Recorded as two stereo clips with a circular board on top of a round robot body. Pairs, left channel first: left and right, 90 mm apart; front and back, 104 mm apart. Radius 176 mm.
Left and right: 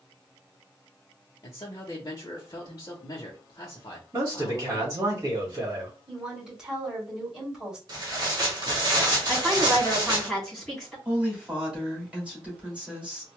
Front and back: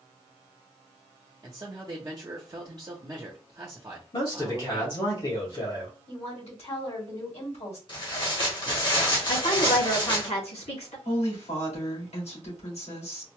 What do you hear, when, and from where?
1.4 s a man speaking: 130° left, 1.0 m
4.1 s a man speaking: 35° right, 2 m
6.1 s a woman speaking: 5° right, 2.5 m
7.9 s tearing paper: 45° right, 1.5 m
9.3 s a woman speaking: straight ahead, 2.5 m
11.1 s a woman speaking: 10° right, 2.5 m